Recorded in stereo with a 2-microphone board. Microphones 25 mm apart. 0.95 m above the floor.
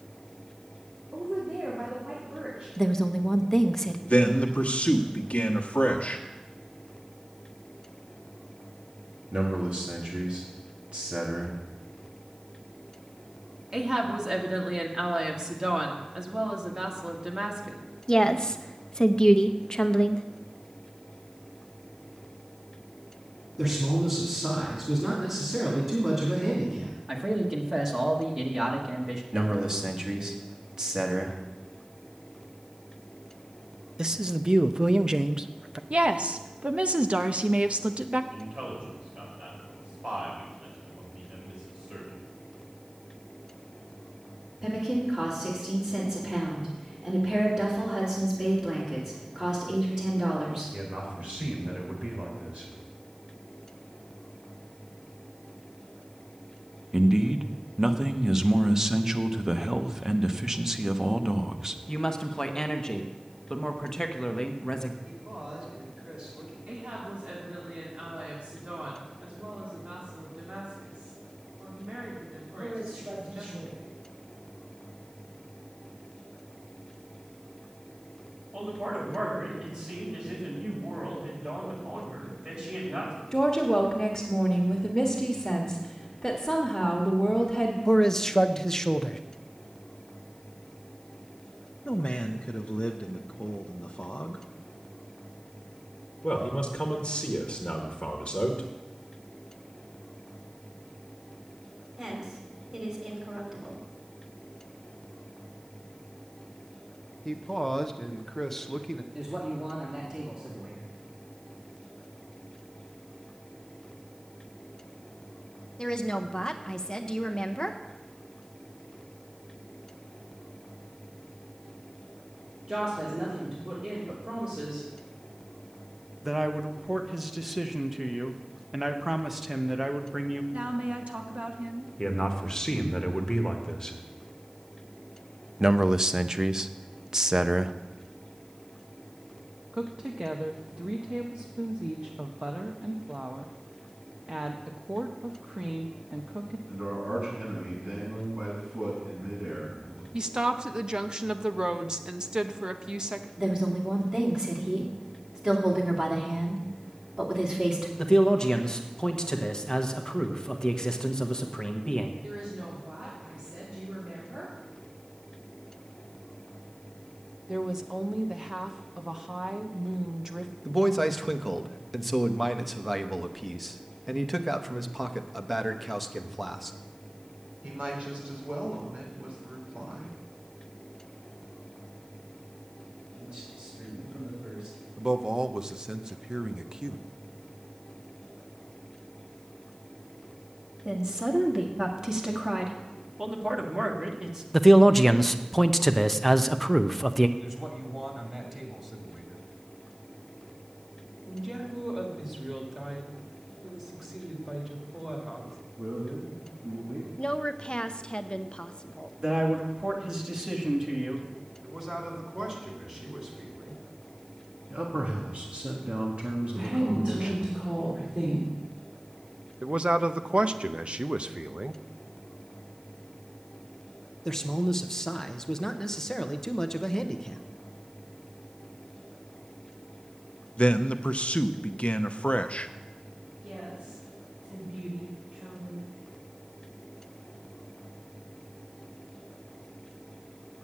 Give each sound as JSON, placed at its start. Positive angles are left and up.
{"t": 1.1, "sound": "a woman speaking", "side_deg": -55, "distance_m": 2.5}
{"t": 2.8, "sound": "a woman speaking", "side_deg": 15, "distance_m": 0.8}
{"t": 4.1, "sound": "a man speaking", "side_deg": 75, "distance_m": 1.2}
{"t": 9.3, "sound": "a man speaking", "side_deg": -65, "distance_m": 1.3}
{"t": 13.7, "sound": "a woman speaking", "side_deg": -35, "distance_m": 1.7}
{"t": 18.1, "sound": "a woman speaking", "side_deg": 30, "distance_m": 0.7}
{"t": 23.6, "sound": "a man speaking", "side_deg": -10, "distance_m": 2.5}
{"t": 27.1, "sound": "a man speaking", "side_deg": -30, "distance_m": 1.2}
{"t": 29.3, "sound": "a man speaking", "side_deg": -35, "distance_m": 1.7}
{"t": 34.0, "sound": "a man speaking", "side_deg": -30, "distance_m": 0.6}
{"t": 35.9, "sound": "a woman speaking", "side_deg": -65, "distance_m": 0.7}
{"t": 38.3, "sound": "a man speaking", "side_deg": -70, "distance_m": 4.5}
{"t": 44.6, "sound": "a woman speaking", "side_deg": -35, "distance_m": 2.5}
{"t": 50.7, "sound": "a man speaking", "side_deg": -85, "distance_m": 3.5}
{"t": 56.9, "sound": "a man speaking", "side_deg": -25, "distance_m": 0.8}
{"t": 61.9, "sound": "a woman speaking", "side_deg": 25, "distance_m": 1.0}
{"t": 65.0, "sound": "a man speaking", "side_deg": -50, "distance_m": 4.5}
{"t": 66.7, "sound": "a woman speaking", "side_deg": -70, "distance_m": 2.5}
{"t": 72.6, "sound": "a man speaking", "side_deg": -75, "distance_m": 5.5}
{"t": 78.5, "sound": "a man speaking", "side_deg": -55, "distance_m": 6.0}
{"t": 83.3, "sound": "a woman speaking", "side_deg": 25, "distance_m": 1.2}
{"t": 87.8, "sound": "a man speaking", "side_deg": 20, "distance_m": 0.6}
{"t": 91.8, "sound": "a man speaking", "side_deg": 65, "distance_m": 0.6}
{"t": 96.2, "sound": "a man speaking", "side_deg": 50, "distance_m": 1.2}
{"t": 102.0, "sound": "a woman speaking", "side_deg": -25, "distance_m": 3.5}
{"t": 107.2, "sound": "a man speaking", "side_deg": 10, "distance_m": 0.7}
{"t": 109.1, "sound": "a man speaking", "side_deg": -35, "distance_m": 2.0}
{"t": 115.8, "sound": "a woman speaking", "side_deg": 30, "distance_m": 0.7}
{"t": 122.7, "sound": "a woman speaking", "side_deg": -45, "distance_m": 3.0}
{"t": 126.2, "sound": "a man speaking", "side_deg": -10, "distance_m": 0.9}
{"t": 130.5, "sound": "a woman speaking", "side_deg": -80, "distance_m": 1.3}
{"t": 132.0, "sound": "a man speaking", "side_deg": 25, "distance_m": 1.2}
{"t": 135.6, "sound": "a man speaking", "side_deg": -30, "distance_m": 0.5}
{"t": 139.7, "sound": "a woman speaking", "side_deg": -45, "distance_m": 0.6}
{"t": 146.7, "sound": "a man speaking", "side_deg": -80, "distance_m": 6.5}
{"t": 150.1, "sound": "a woman speaking", "side_deg": -35, "distance_m": 0.7}
{"t": 153.4, "sound": "a woman speaking", "side_deg": -35, "distance_m": 2.5}
{"t": 158.0, "sound": "a man speaking", "side_deg": 30, "distance_m": 1.0}
{"t": 162.2, "sound": "a woman speaking", "side_deg": -65, "distance_m": 3.0}
{"t": 167.5, "sound": "a woman speaking", "side_deg": -25, "distance_m": 0.8}
{"t": 170.7, "sound": "a man speaking", "side_deg": 0, "distance_m": 0.8}
{"t": 177.6, "sound": "a woman speaking", "side_deg": -80, "distance_m": 3.5}
{"t": 183.2, "sound": "a man speaking", "side_deg": -55, "distance_m": 5.5}
{"t": 185.0, "sound": "a man speaking", "side_deg": -30, "distance_m": 0.6}
{"t": 190.8, "sound": "a woman speaking", "side_deg": -30, "distance_m": 1.7}
{"t": 193.2, "sound": "a man speaking", "side_deg": -30, "distance_m": 1.5}
{"t": 194.5, "sound": "a man speaking", "side_deg": 5, "distance_m": 0.5}
{"t": 197.4, "sound": "a man speaking", "side_deg": -15, "distance_m": 2.0}
{"t": 201.3, "sound": "a woman speaking", "side_deg": -15, "distance_m": 2.0}
{"t": 205.8, "sound": "a man speaking", "side_deg": -70, "distance_m": 1.8}
{"t": 207.2, "sound": "a woman speaking", "side_deg": 45, "distance_m": 0.6}
{"t": 209.2, "sound": "a man speaking", "side_deg": -30, "distance_m": 1.9}
{"t": 211.6, "sound": "a man speaking", "side_deg": -20, "distance_m": 2.5}
{"t": 214.7, "sound": "a man speaking", "side_deg": -70, "distance_m": 1.5}
{"t": 216.6, "sound": "a woman speaking", "side_deg": -70, "distance_m": 3.0}
{"t": 219.6, "sound": "a man speaking", "side_deg": -55, "distance_m": 0.5}
{"t": 224.2, "sound": "a man speaking", "side_deg": 20, "distance_m": 0.7}
{"t": 230.6, "sound": "a man speaking", "side_deg": 60, "distance_m": 0.6}
{"t": 233.4, "sound": "a woman speaking", "side_deg": -80, "distance_m": 4.5}